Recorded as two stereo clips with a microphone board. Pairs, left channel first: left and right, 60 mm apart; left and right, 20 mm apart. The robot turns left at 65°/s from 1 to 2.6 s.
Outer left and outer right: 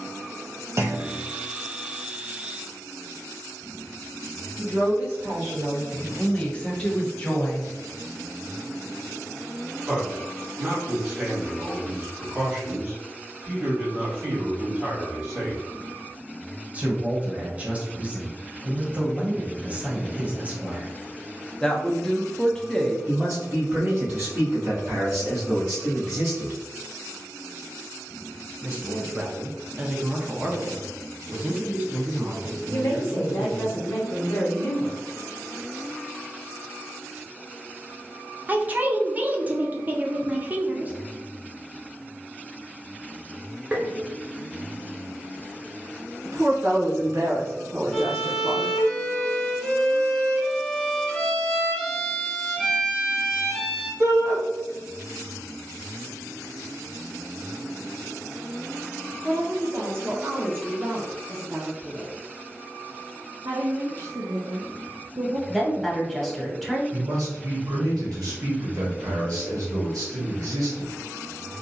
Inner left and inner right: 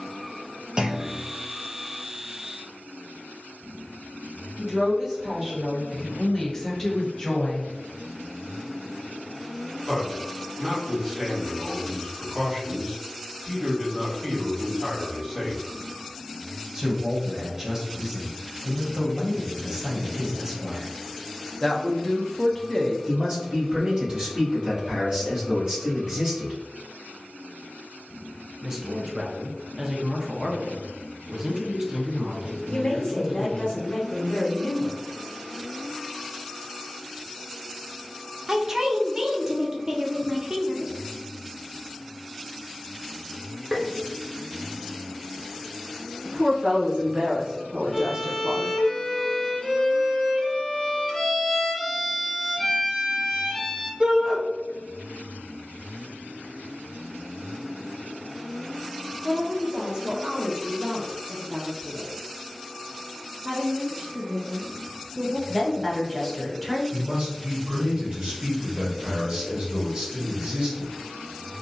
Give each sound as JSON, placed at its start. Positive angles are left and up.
{"t": 0.8, "sound": "a clunk", "side_deg": -50, "distance_m": 0.5}
{"t": 4.6, "sound": "a woman speaking", "side_deg": -30, "distance_m": 1.9}
{"t": 5.9, "sound": "a woman speaking", "side_deg": 20, "distance_m": 1.1}
{"t": 9.9, "sound": "a man speaking", "side_deg": -25, "distance_m": 1.5}
{"t": 16.7, "sound": "a man speaking", "side_deg": -25, "distance_m": 1.0}
{"t": 21.6, "sound": "a man speaking", "side_deg": 10, "distance_m": 0.6}
{"t": 23.1, "sound": "a man speaking", "side_deg": -45, "distance_m": 1.9}
{"t": 28.6, "sound": "a man speaking", "side_deg": -20, "distance_m": 0.7}
{"t": 32.7, "sound": "a woman speaking", "side_deg": 60, "distance_m": 1.1}
{"t": 38.5, "sound": "a man speaking", "side_deg": -30, "distance_m": 0.6}
{"t": 43.7, "sound": "tapping", "side_deg": -20, "distance_m": 0.8}
{"t": 46.2, "sound": "a woman speaking", "side_deg": -50, "distance_m": 1.0}
{"t": 47.9, "sound": "a violin", "side_deg": 15, "distance_m": 0.8}
{"t": 54.0, "sound": "a shout", "side_deg": -55, "distance_m": 1.3}
{"t": 59.2, "sound": "a woman speaking", "side_deg": -35, "distance_m": 0.8}
{"t": 63.5, "sound": "a woman speaking", "side_deg": -80, "distance_m": 0.6}
{"t": 65.5, "sound": "a woman speaking", "side_deg": 0, "distance_m": 1.0}
{"t": 66.9, "sound": "a man speaking", "side_deg": -75, "distance_m": 1.2}